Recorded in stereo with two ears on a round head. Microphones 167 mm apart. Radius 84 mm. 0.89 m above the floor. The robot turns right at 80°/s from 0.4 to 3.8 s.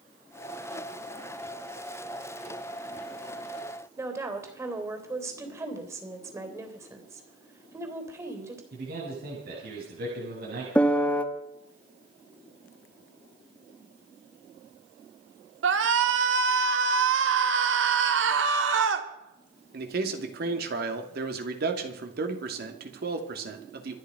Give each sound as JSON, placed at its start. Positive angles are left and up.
{"t": 4.0, "sound": "a woman speaking", "side_deg": -15, "distance_m": 3.5}
{"t": 8.7, "sound": "a man speaking", "side_deg": -55, "distance_m": 6.0}
{"t": 10.8, "sound": "a piano", "side_deg": 5, "distance_m": 1.1}
{"t": 15.6, "sound": "a shout", "side_deg": -75, "distance_m": 2.0}
{"t": 19.7, "sound": "a man speaking", "side_deg": -55, "distance_m": 2.5}